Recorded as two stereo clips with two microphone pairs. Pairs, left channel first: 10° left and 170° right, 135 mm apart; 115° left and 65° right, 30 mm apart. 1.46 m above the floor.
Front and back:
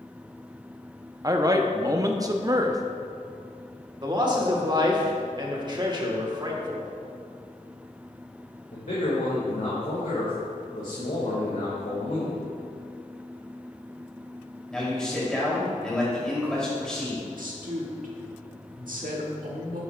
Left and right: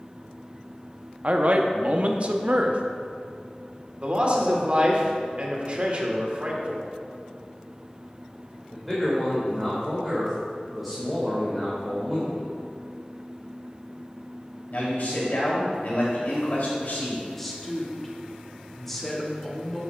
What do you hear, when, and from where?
1.2 s a man speaking: 110° right, 0.6 m
4.0 s a man speaking: 115° right, 1.3 m
8.7 s a man speaking: 25° left, 1.7 m
14.7 s a man speaking: 95° left, 2.5 m
17.4 s a woman speaking: 165° right, 1.4 m